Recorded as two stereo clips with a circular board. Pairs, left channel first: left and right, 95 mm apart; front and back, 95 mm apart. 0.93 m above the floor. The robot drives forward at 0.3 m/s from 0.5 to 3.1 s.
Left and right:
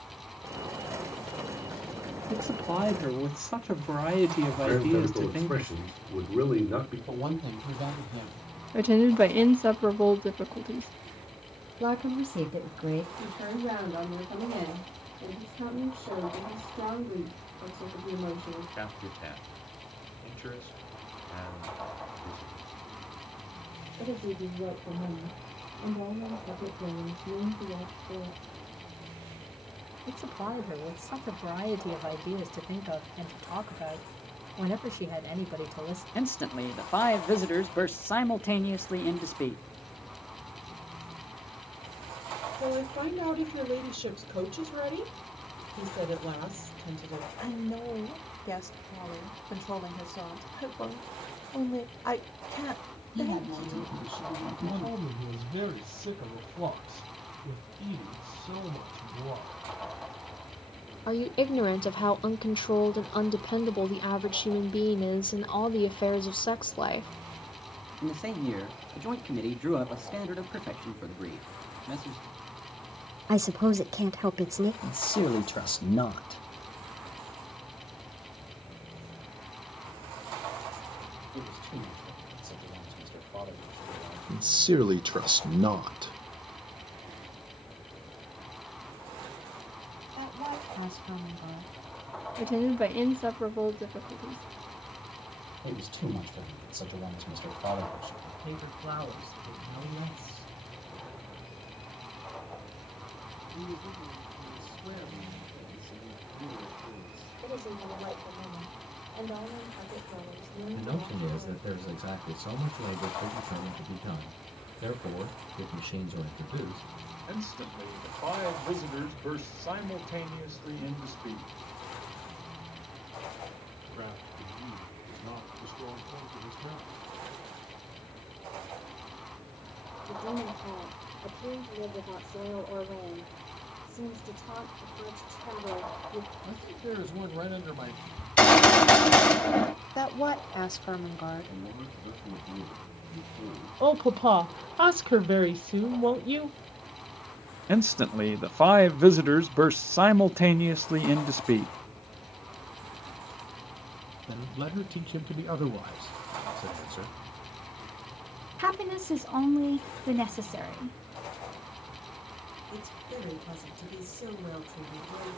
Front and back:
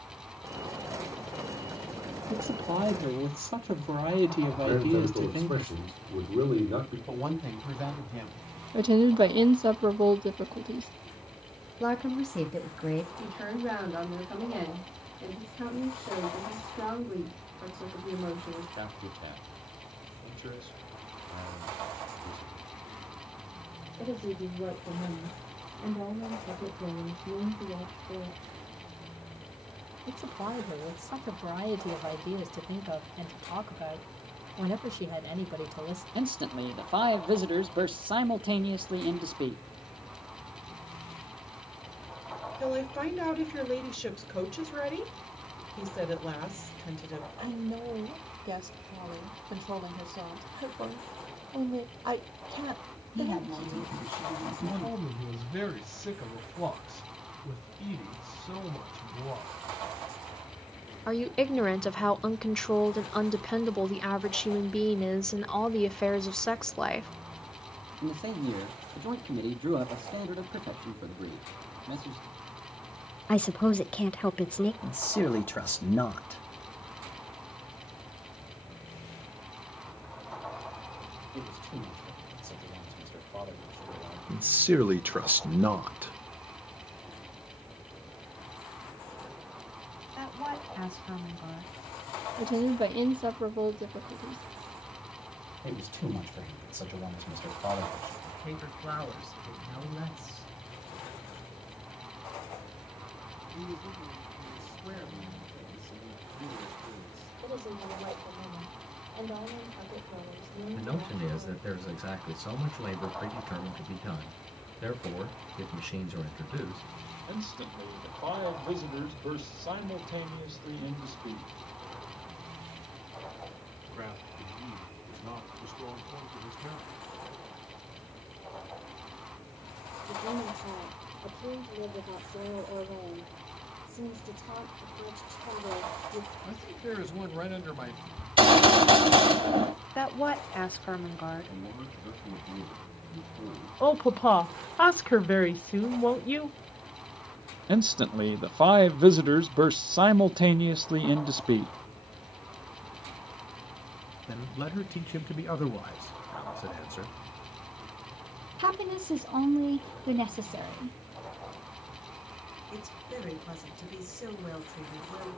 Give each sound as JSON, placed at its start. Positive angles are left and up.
{"t": 2.3, "sound": "a woman speaking", "azimuth_deg": -170, "distance_m": 1.7}
{"t": 4.5, "sound": "a man speaking", "azimuth_deg": -155, "distance_m": 3.0}
{"t": 7.1, "sound": "a woman speaking", "azimuth_deg": -105, "distance_m": 3.5}
{"t": 8.7, "sound": "a woman speaking", "azimuth_deg": -155, "distance_m": 0.8}
{"t": 11.8, "sound": "a woman speaking", "azimuth_deg": -85, "distance_m": 1.2}
{"t": 13.2, "sound": "a woman speaking", "azimuth_deg": -100, "distance_m": 3.0}
{"t": 18.8, "sound": "a man speaking", "azimuth_deg": 160, "distance_m": 1.8}
{"t": 24.0, "sound": "a woman speaking", "azimuth_deg": -85, "distance_m": 4.0}
{"t": 30.1, "sound": "a woman speaking", "azimuth_deg": -140, "distance_m": 1.3}
{"t": 36.1, "sound": "a man speaking", "azimuth_deg": 155, "distance_m": 0.9}
{"t": 42.6, "sound": "a woman speaking", "azimuth_deg": -85, "distance_m": 3.5}
{"t": 47.4, "sound": "a woman speaking", "azimuth_deg": 150, "distance_m": 1.2}
{"t": 53.1, "sound": "a woman speaking", "azimuth_deg": -110, "distance_m": 8.0}
{"t": 54.6, "sound": "a man speaking", "azimuth_deg": -85, "distance_m": 8.0}
{"t": 61.1, "sound": "a woman speaking", "azimuth_deg": 85, "distance_m": 0.6}
{"t": 68.0, "sound": "a man speaking", "azimuth_deg": -170, "distance_m": 1.6}
{"t": 73.3, "sound": "a woman speaking", "azimuth_deg": -65, "distance_m": 0.6}
{"t": 74.8, "sound": "a man speaking", "azimuth_deg": 70, "distance_m": 0.6}
{"t": 81.3, "sound": "a man speaking", "azimuth_deg": -115, "distance_m": 3.5}
{"t": 84.3, "sound": "a man speaking", "azimuth_deg": -110, "distance_m": 0.7}
{"t": 90.2, "sound": "a woman speaking", "azimuth_deg": -105, "distance_m": 5.5}
{"t": 92.4, "sound": "a woman speaking", "azimuth_deg": -160, "distance_m": 1.0}
{"t": 95.6, "sound": "a man speaking", "azimuth_deg": -110, "distance_m": 4.5}
{"t": 98.2, "sound": "a woman speaking", "azimuth_deg": -90, "distance_m": 4.5}
{"t": 103.5, "sound": "a man speaking", "azimuth_deg": -115, "distance_m": 6.5}
{"t": 107.4, "sound": "a woman speaking", "azimuth_deg": -140, "distance_m": 3.5}
{"t": 110.7, "sound": "a man speaking", "azimuth_deg": -95, "distance_m": 5.5}
{"t": 117.3, "sound": "a man speaking", "azimuth_deg": -150, "distance_m": 3.0}
{"t": 123.9, "sound": "a man speaking", "azimuth_deg": -105, "distance_m": 6.0}
{"t": 130.1, "sound": "a woman speaking", "azimuth_deg": -165, "distance_m": 2.5}
{"t": 136.4, "sound": "a man speaking", "azimuth_deg": -90, "distance_m": 1.5}
{"t": 138.2, "sound": "a gunshot", "azimuth_deg": 165, "distance_m": 1.8}
{"t": 139.9, "sound": "a woman speaking", "azimuth_deg": 70, "distance_m": 0.7}
{"t": 141.5, "sound": "a man speaking", "azimuth_deg": -105, "distance_m": 8.5}
{"t": 143.8, "sound": "a woman speaking", "azimuth_deg": -70, "distance_m": 0.7}
{"t": 147.7, "sound": "a man speaking", "azimuth_deg": -150, "distance_m": 0.5}
{"t": 154.3, "sound": "a man speaking", "azimuth_deg": -60, "distance_m": 0.9}
{"t": 158.6, "sound": "a woman speaking", "azimuth_deg": -155, "distance_m": 1.1}
{"t": 162.7, "sound": "a woman speaking", "azimuth_deg": -95, "distance_m": 4.0}